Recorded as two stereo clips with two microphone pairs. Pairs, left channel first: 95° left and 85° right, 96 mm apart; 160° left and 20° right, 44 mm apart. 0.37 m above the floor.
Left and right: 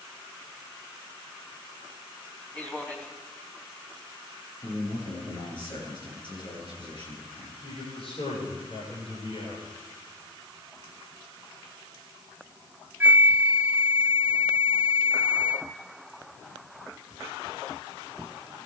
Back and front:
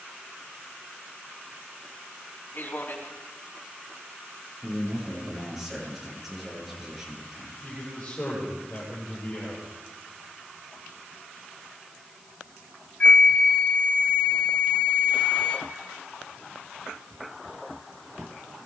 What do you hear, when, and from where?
2.5 s a man speaking: 175° left, 3.5 m
4.6 s a man speaking: 65° left, 6.5 m
7.6 s a man speaking: 110° left, 9.5 m
13.0 s a flute: 150° right, 1.0 m